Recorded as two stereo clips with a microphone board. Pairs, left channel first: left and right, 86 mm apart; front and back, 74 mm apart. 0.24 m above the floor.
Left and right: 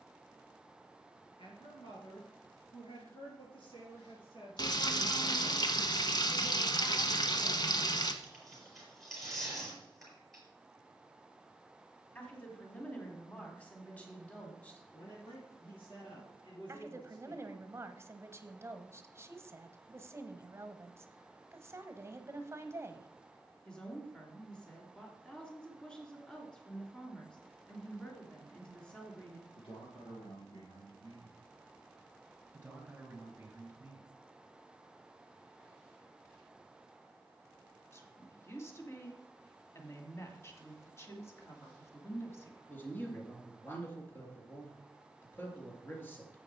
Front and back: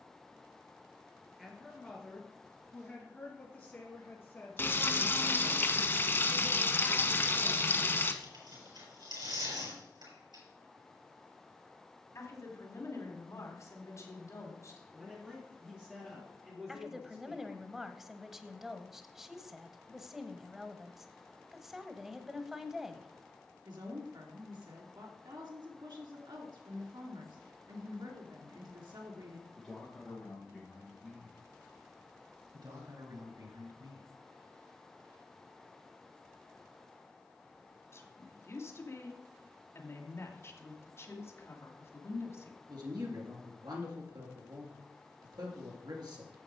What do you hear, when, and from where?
1.4 s a woman speaking: 95° left, 3.5 m; by 5.6 s 60° left, 5.5 m
4.6 s frying: 55° left, 1.0 m
8.2 s tearing paper: straight behind, 6 m
12.2 s a woman speaking: 20° left, 2 m
14.9 s a man speaking: 100° left, 5 m
16.7 s a woman speaking: 95° right, 1.1 m
23.6 s a woman speaking: 170° left, 3 m
29.6 s a man speaking: 90° left, 5.5 m
32.5 s a man speaking: 165° right, 3 m
37.9 s a woman speaking: 40° left, 2 m
42.7 s a man speaking: 160° left, 3 m